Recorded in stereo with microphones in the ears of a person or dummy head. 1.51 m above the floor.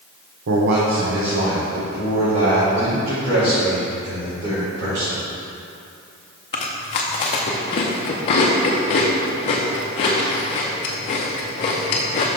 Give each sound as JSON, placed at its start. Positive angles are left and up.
{"t": 0.5, "sound": "a man speaking", "side_deg": -65, "distance_m": 0.8}
{"t": 6.5, "sound": "chewing", "side_deg": 35, "distance_m": 0.6}